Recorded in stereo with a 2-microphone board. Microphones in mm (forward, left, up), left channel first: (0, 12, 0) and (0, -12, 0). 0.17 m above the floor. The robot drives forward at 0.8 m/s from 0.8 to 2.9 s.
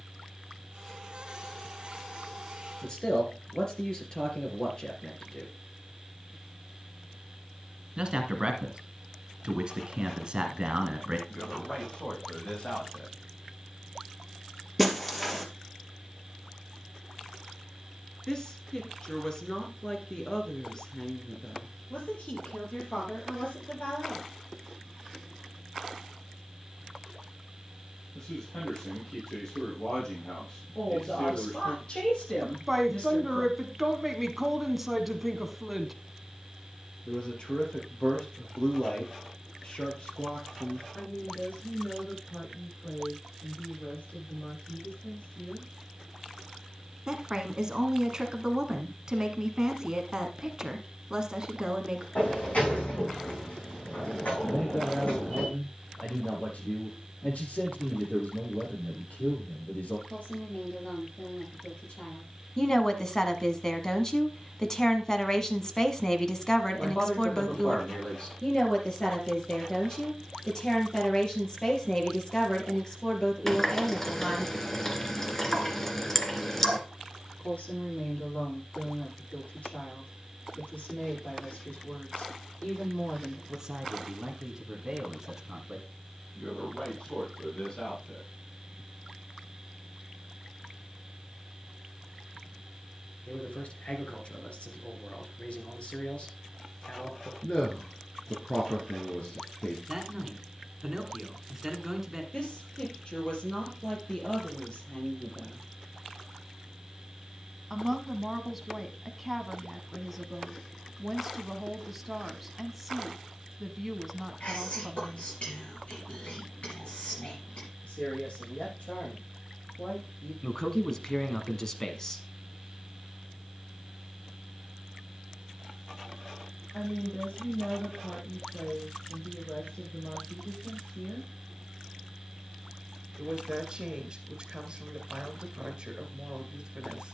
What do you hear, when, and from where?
2.8 s a man speaking: 35° left (ahead or behind), 3.5 m
8.0 s a man speaking: 40° right (ahead or behind), 2 m
11.3 s a man speaking: 40° left (ahead or behind), 7 m
14.8 s breaking glass: 10° left (ahead or behind), 1.8 m
18.3 s a woman speaking: 25° left (ahead or behind), 2.5 m
21.9 s a woman speaking: 70° left (ahead or behind), 4 m
28.1 s a man speaking: 55° left (ahead or behind), 5.5 m
30.8 s a woman speaking: 40° left (ahead or behind), 5.5 m
32.4 s a woman speaking: 5° right (ahead or behind), 1.5 m
37.0 s a man speaking: 45° left (ahead or behind), 3.5 m
40.9 s a woman speaking: 75° left (ahead or behind), 7 m
47.1 s a woman speaking: 30° right (ahead or behind), 1.5 m
52.1 s a sliding door: 75° left (ahead or behind), 7.5 m
54.5 s a man speaking: 75° left (ahead or behind), 6 m
60.1 s a woman speaking: 70° left (ahead or behind), 4 m
62.6 s a woman speaking: 25° left (ahead or behind), 1.2 m
66.8 s a man speaking: 50° left (ahead or behind), 6 m
68.4 s a woman speaking: 40° left (ahead or behind), 4 m
73.5 s a running tap: 15° left (ahead or behind), 1.7 m
77.4 s a woman speaking: 80° left, 7.5 m
83.5 s a man speaking: 20° right (ahead or behind), 1.7 m
86.3 s a man speaking: 45° left (ahead or behind), 5.5 m
93.3 s a man speaking: 55° left (ahead or behind), 3 m
97.4 s a man speaking: 55° left (ahead or behind), 2.5 m
99.9 s a man speaking: 15° right (ahead or behind), 2 m
102.3 s a woman speaking: 45° left (ahead or behind), 4.5 m
107.7 s a woman speaking: 5° right (ahead or behind), 1.0 m
114.4 s whispering: 60° left (ahead or behind), 3.5 m
117.9 s a man speaking: 75° left (ahead or behind), 6 m
120.4 s a man speaking: 30° left (ahead or behind), 1.2 m
126.7 s a woman speaking: 50° left (ahead or behind), 5.5 m
133.2 s a woman speaking: 30° right (ahead or behind), 1.9 m